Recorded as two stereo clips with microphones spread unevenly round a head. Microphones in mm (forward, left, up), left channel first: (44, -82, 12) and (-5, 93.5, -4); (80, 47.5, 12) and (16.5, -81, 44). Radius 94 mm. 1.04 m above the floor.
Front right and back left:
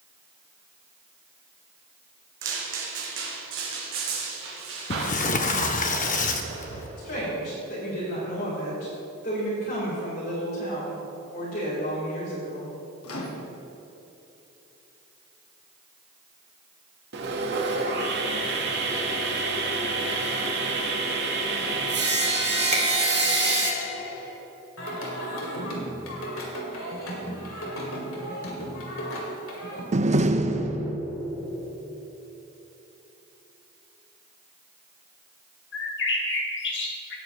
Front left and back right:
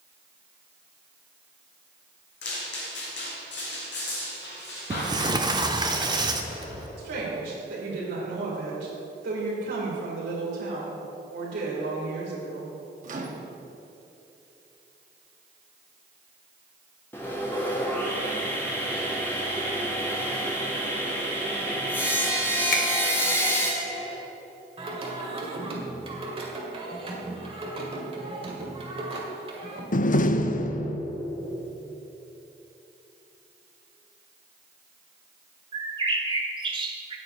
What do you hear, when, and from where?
2.4 s footsteps: 95° left, 2 m; by 5.8 s 100° left, 4 m
4.9 s a sliding door: 85° right, 0.8 m
7.0 s a woman speaking: 120° right, 3.5 m
13.0 s a microwave: 85° right, 1.4 m
17.1 s sawing: 140° left, 1.3 m
22.7 s a finger snap: 50° left, 2.5 m
24.8 s singing: 70° right, 2.5 m
29.9 s a door slam: 55° left, 0.6 m
35.7 s a bird: 55° right, 1.5 m